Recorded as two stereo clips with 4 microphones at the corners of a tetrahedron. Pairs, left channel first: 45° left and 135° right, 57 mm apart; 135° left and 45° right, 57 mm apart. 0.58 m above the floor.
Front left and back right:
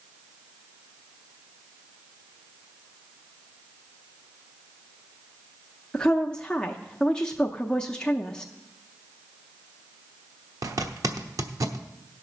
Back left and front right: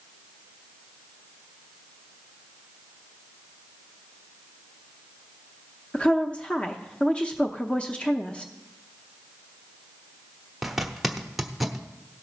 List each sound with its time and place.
5.9 s a woman speaking: 105° left, 0.6 m
10.6 s a zipper: 135° right, 0.9 m